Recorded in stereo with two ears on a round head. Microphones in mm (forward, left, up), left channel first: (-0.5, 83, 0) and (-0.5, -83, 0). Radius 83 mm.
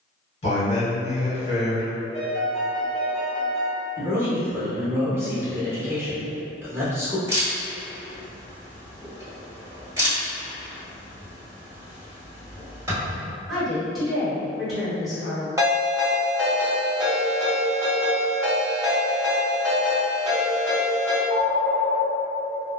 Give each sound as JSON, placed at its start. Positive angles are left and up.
{"t": 0.4, "sound": "a man speaking", "side_deg": 35, "distance_m": 1.5}
{"t": 2.1, "sound": "a piano", "side_deg": -15, "distance_m": 1.7}
{"t": 4.0, "sound": "a man speaking", "side_deg": -15, "distance_m": 0.8}
{"t": 7.3, "sound": "a camera shutter", "side_deg": -15, "distance_m": 1.7}
{"t": 13.5, "sound": "a woman speaking", "side_deg": 0, "distance_m": 1.4}
{"t": 15.6, "sound": "a ringtone", "side_deg": -20, "distance_m": 1.1}
{"t": 21.3, "sound": "a phone ringing", "side_deg": -55, "distance_m": 0.6}